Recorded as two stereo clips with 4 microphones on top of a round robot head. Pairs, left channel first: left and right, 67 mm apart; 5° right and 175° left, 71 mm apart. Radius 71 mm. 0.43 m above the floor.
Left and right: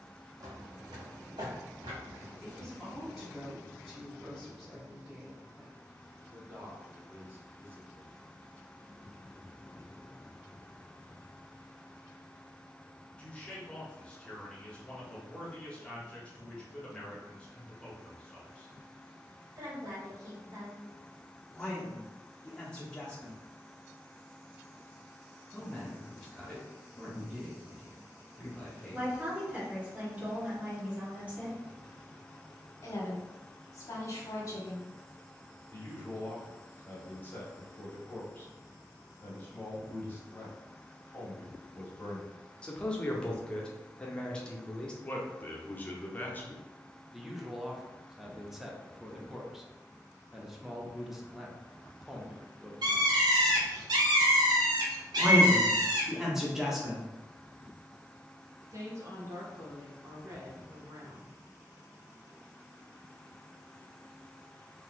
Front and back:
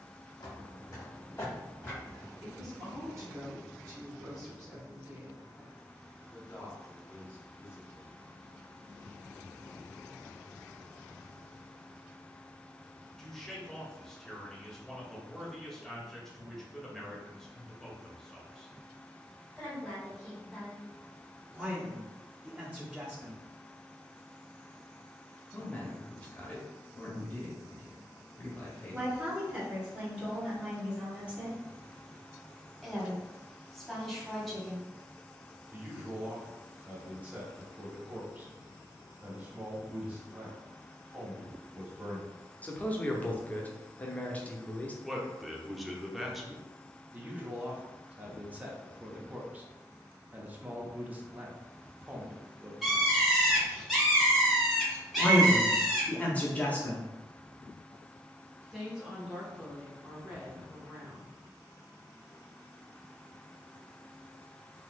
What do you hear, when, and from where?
0.4 s footsteps: 40° right, 1.0 m; by 2.3 s 95° right, 1.5 m
2.4 s a woman speaking: straight behind, 1.9 m
6.3 s a man speaking: 50° right, 1.9 m
13.2 s a man speaking: 65° left, 1.2 m
19.6 s a woman speaking: 95° right, 1.9 m
21.5 s a man speaking: 135° left, 1.1 m
25.5 s a man speaking: 25° left, 1.2 m
28.9 s a woman speaking: 125° right, 1.5 m
32.8 s a woman speaking: 95° left, 1.0 m
35.7 s a man speaking: 130° left, 1.7 m
42.6 s a man speaking: 35° left, 0.8 m
45.0 s a man speaking: 85° left, 0.8 m
47.1 s a man speaking: 170° right, 0.8 m
52.8 s a bird: 100° right, 0.9 m
55.2 s a man speaking: 15° right, 0.8 m
58.7 s a woman speaking: 105° right, 1.2 m